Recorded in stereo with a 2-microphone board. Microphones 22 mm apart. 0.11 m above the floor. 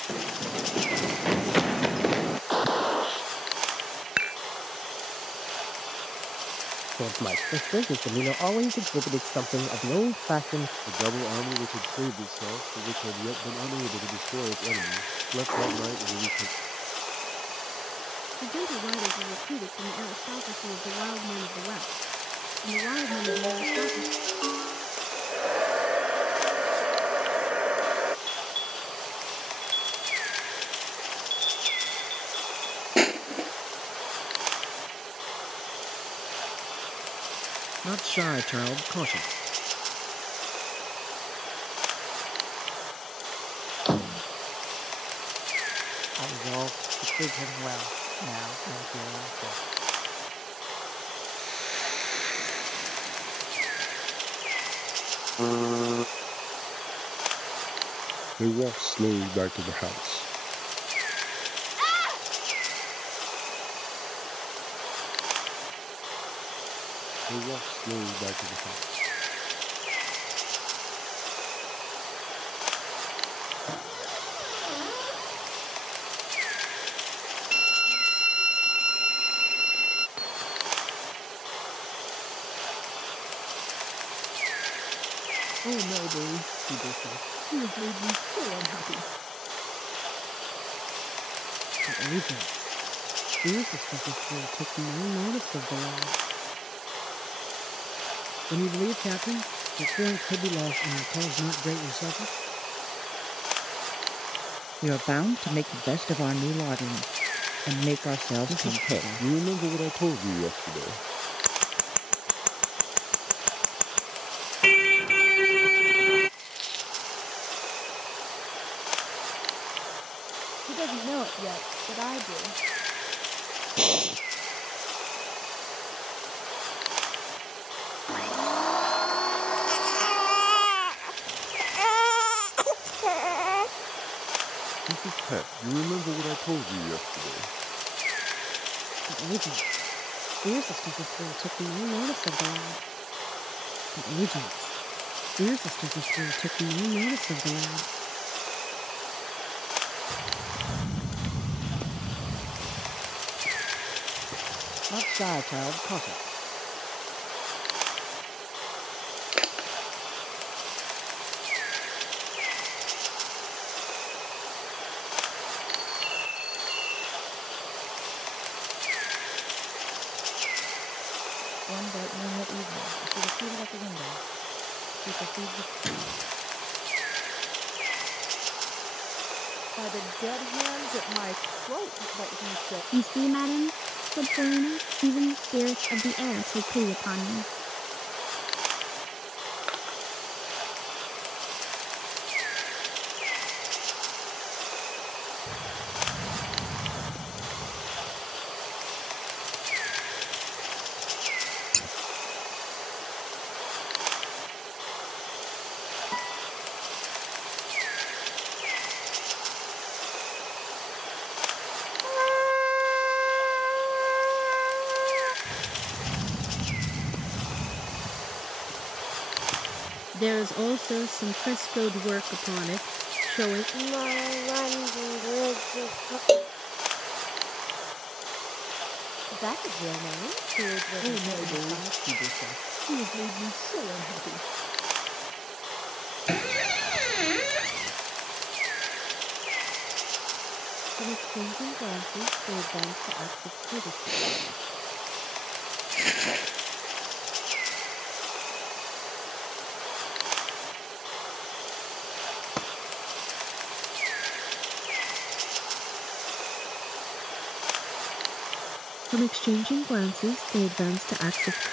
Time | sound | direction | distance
0.1 | running footsteps | 15° right (ahead or behind) | ?
2.5 | a gunshot | centre (ahead or behind) | ?
4.2 | dishes clattering | 50° right (ahead or behind) | ?
7.0 | a man speaking | 30° left (ahead or behind) | ?
10.9 | a man speaking | 60° right (ahead or behind) | ?
15.5 | a clunk | 60° left (ahead or behind) | ?
18.4 | a woman speaking | 5° right (ahead or behind) | ?
23.1 | a ringtone | 10° right (ahead or behind) | ?
25.0 | a hair dryer | 70° right (ahead or behind) | ?
28.3 | a bell | 80° left | ?
33.0 | crushing | 15° right (ahead or behind) | ?
37.8 | a man speaking | 20° right (ahead or behind) | ?
43.9 | a door slam | 5° left (ahead or behind) | ?
46.2 | a woman speaking | 75° right (ahead or behind) | ?
51.4 | a hiss | 20° left (ahead or behind) | ?
55.4 | typing on a keyboard | 15° left (ahead or behind) | ?
58.4 | a man speaking | 40° right (ahead or behind) | ?
61.8 | a scream | 5° right (ahead or behind) | ?
67.3 | a man speaking | 30° left (ahead or behind) | ?
73.7 | a squeak | 5° right (ahead or behind) | ?
77.5 | a violin | 45° right (ahead or behind) | ?
80.2 | hammering | 80° right | ?
85.6 | a man speaking | 60° right (ahead or behind) | ?
91.8 | a woman speaking | 75° right (ahead or behind) | ?
98.5 | a man speaking | 20° left (ahead or behind) | ?
104.8 | a woman speaking | 35° left (ahead or behind) | ?
108.5 | a man speaking | 50° right (ahead or behind) | ?
111.5 | scissors | 55° right (ahead or behind) | ?
114.6 | a car horn | 15° left (ahead or behind) | ?
116.4 | a dropped coin | 15° left (ahead or behind) | ?
120.6 | a woman speaking | 30° right (ahead or behind) | ?
123.8 | breathing | 45° right (ahead or behind) | ?
128.1 | a blender | 50° left (ahead or behind) | ?
129.7 | a baby crying | 45° left (ahead or behind) | ?
134.9 | a man speaking | 65° right (ahead or behind) | ?
139.1 | a woman speaking | 15° right (ahead or behind) | ?
143.9 | a woman speaking | 15° left (ahead or behind) | ?
150.1 | footsteps | 15° left (ahead or behind) | ?
154.9 | a man speaking | 65° left (ahead or behind) | ?
159.3 | crushing | 55° right (ahead or behind) | ?
165.7 | a bird | 50° right (ahead or behind) | ?
171.7 | a woman speaking | 85° right | ?
175.8 | a microwave | 25° right (ahead or behind) | ?
179.8 | a woman speaking | 20° right (ahead or behind) | ?
182.9 | a woman speaking | 5° right (ahead or behind) | ?
189.6 | crushing | 45° right (ahead or behind) | ?
195.5 | footsteps | 20° left (ahead or behind) | ?
201.7 | scissors | 20° left (ahead or behind) | ?
206.1 | a guitar | 20° left (ahead or behind) | ?
212.0 | a trumpet | 65° right (ahead or behind) | ?
215.4 | footsteps | 35° left (ahead or behind) | ?
220.1 | a woman speaking | 35° right (ahead or behind) | ?
223.7 | singing | 30° left (ahead or behind) | ?
226.3 | a cowbell | centre (ahead or behind) | ?
229.3 | a woman speaking | 30° left (ahead or behind) | ?
231.0 | a man speaking | 50° left (ahead or behind) | ?
236.3 | a squeak | 30° left (ahead or behind) | ?
241.0 | a woman speaking | 35° left (ahead or behind) | ?
244.1 | breathing | 15° left (ahead or behind) | ?
245.9 | crumpling | 10° right (ahead or behind) | ?
252.6 | a pop | 25° left (ahead or behind) | ?
259.1 | a woman speaking | 30° left (ahead or behind) | ?